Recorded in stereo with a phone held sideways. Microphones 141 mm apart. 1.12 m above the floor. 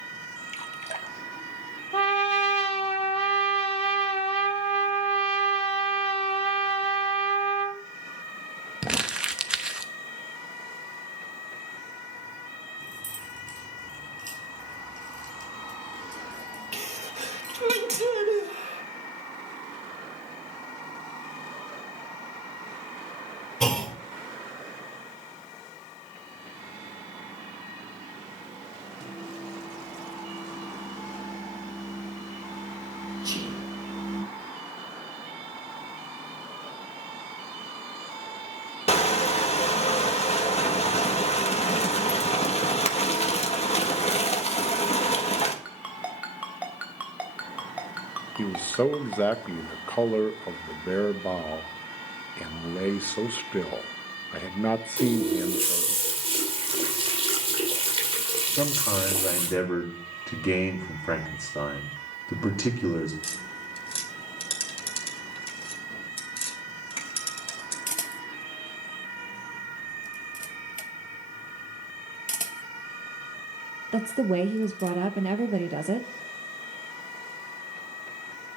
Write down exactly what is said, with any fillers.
He was so exactly the color of the bare bough and lay so still. I had not seen him so. Sometimes I endeavored to gain from Frankenstein the particulars That's the way he was brought up, and everybody does it.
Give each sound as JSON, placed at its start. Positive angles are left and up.
{"t": 0.5, "sound": "dripping", "side_deg": 55, "distance_m": 1.1}
{"t": 1.9, "sound": "a trumpet", "side_deg": 50, "distance_m": 2.5}
{"t": 8.8, "sound": "crumpling", "side_deg": -5, "distance_m": 1.1}
{"t": 12.8, "sound": "keys jangling", "side_deg": -85, "distance_m": 5.0}
{"t": 16.7, "sound": "a sneeze", "side_deg": -55, "distance_m": 1.9}
{"t": 23.6, "sound": "a clunk", "side_deg": 5, "distance_m": 2.5}
{"t": 29.0, "sound": "a microwave", "side_deg": -30, "distance_m": 7.5}
{"t": 33.2, "sound": "whispering", "side_deg": -30, "distance_m": 1.6}
{"t": 38.9, "sound": "crushing", "side_deg": 55, "distance_m": 1.8}
{"t": 45.6, "sound": "a ringtone", "side_deg": -10, "distance_m": 3.0}
{"t": 48.4, "sound": "a man speaking", "side_deg": 15, "distance_m": 1.1}
{"t": 55.0, "sound": "a running tap", "side_deg": -45, "distance_m": 3.0}
{"t": 58.5, "sound": "a man speaking", "side_deg": 25, "distance_m": 3.0}
{"t": 63.2, "sound": "tapping", "side_deg": 45, "distance_m": 3.0}
{"t": 67.9, "sound": "a camera shutter", "side_deg": 75, "distance_m": 1.4}
{"t": 73.9, "sound": "a woman speaking", "side_deg": -60, "distance_m": 0.9}